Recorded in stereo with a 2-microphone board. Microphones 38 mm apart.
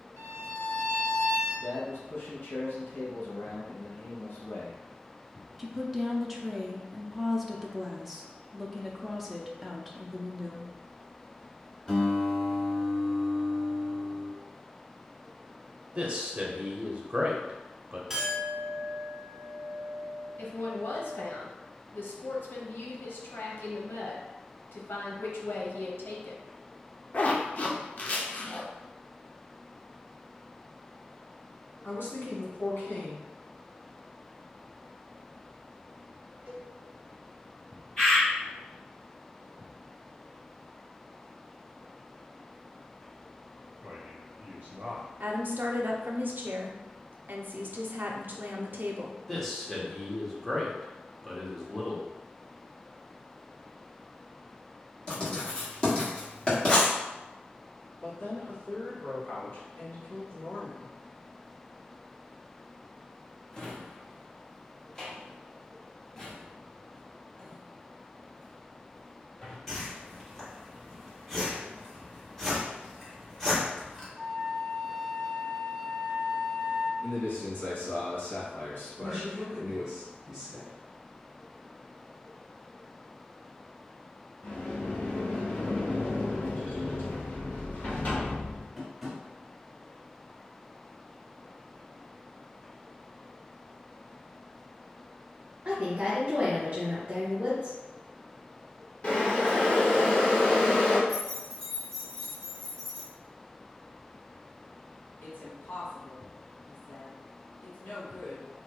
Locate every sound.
0.2 s a violin: 60° left (ahead or behind), 0.7 m
1.6 s a man speaking: 75° left (ahead or behind), 0.8 m
5.6 s a woman speaking: centre (ahead or behind), 0.5 m
11.9 s a guitar: 15° left (ahead or behind), 1.0 m
15.9 s a man speaking: 35° right (ahead or behind), 0.7 m
18.1 s a clink: 5° right (ahead or behind), 1.2 m
20.4 s a woman speaking: 85° left, 0.9 m
27.1 s a zipper: 40° left (ahead or behind), 0.5 m
31.8 s a woman speaking: 90° left, 1.7 m
36.5 s a cowbell: 45° right (ahead or behind), 1.4 m
38.0 s a bird: 20° left (ahead or behind), 1.8 m
43.8 s a man speaking: 40° right (ahead or behind), 0.6 m
45.2 s a woman speaking: 55° right (ahead or behind), 0.5 m
49.3 s a man speaking: 5° left (ahead or behind), 0.9 m
55.1 s writing: 30° left (ahead or behind), 1.2 m
58.0 s a woman speaking: 70° left (ahead or behind), 1.9 m
63.5 s a drawer: 20° left (ahead or behind), 0.8 m
69.7 s a whoosh: 10° left (ahead or behind), 1.4 m
74.2 s a flute: 5° left (ahead or behind), 1.1 m
77.0 s a man speaking: 60° left (ahead or behind), 2.0 m
79.0 s a woman speaking: 10° right (ahead or behind), 1.4 m
84.4 s a sliding door: 65° left (ahead or behind), 1.4 m
88.8 s tapping: 5° left (ahead or behind), 1.4 m
95.7 s a woman speaking: 45° right (ahead or behind), 1.1 m
99.0 s boiling: 35° left (ahead or behind), 1.3 m
101.1 s keys jangling: 15° left (ahead or behind), 1.5 m
105.2 s a woman speaking: 65° left (ahead or behind), 1.5 m